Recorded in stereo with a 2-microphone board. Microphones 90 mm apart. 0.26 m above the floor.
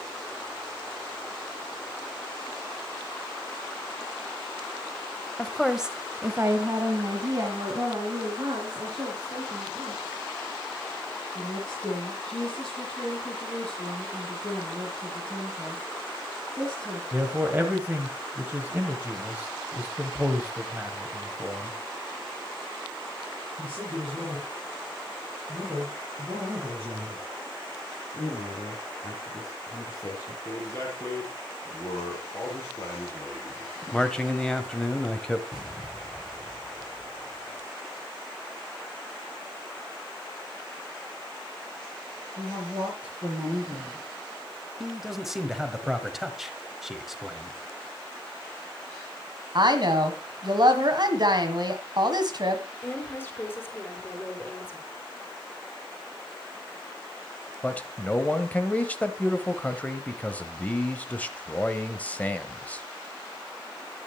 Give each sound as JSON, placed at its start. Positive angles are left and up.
{"t": 5.4, "sound": "a woman speaking", "side_deg": 10, "distance_m": 1.0}
{"t": 11.3, "sound": "a woman speaking", "side_deg": 5, "distance_m": 7.5}
{"t": 17.1, "sound": "a man speaking", "side_deg": -15, "distance_m": 1.5}
{"t": 23.6, "sound": "a man speaking", "side_deg": -20, "distance_m": 7.0}
{"t": 28.1, "sound": "a man speaking", "side_deg": 35, "distance_m": 5.0}
{"t": 30.4, "sound": "a man speaking", "side_deg": 30, "distance_m": 6.0}
{"t": 33.9, "sound": "a man speaking", "side_deg": 10, "distance_m": 1.0}
{"t": 35.5, "sound": "an explosion", "side_deg": -5, "distance_m": 5.5}
{"t": 42.4, "sound": "a woman speaking", "side_deg": -15, "distance_m": 9.5}
{"t": 44.8, "sound": "a man speaking", "side_deg": -5, "distance_m": 1.3}
{"t": 49.5, "sound": "a woman speaking", "side_deg": -50, "distance_m": 1.8}
{"t": 52.8, "sound": "a woman speaking", "side_deg": 25, "distance_m": 3.5}
{"t": 57.6, "sound": "a man speaking", "side_deg": 15, "distance_m": 1.0}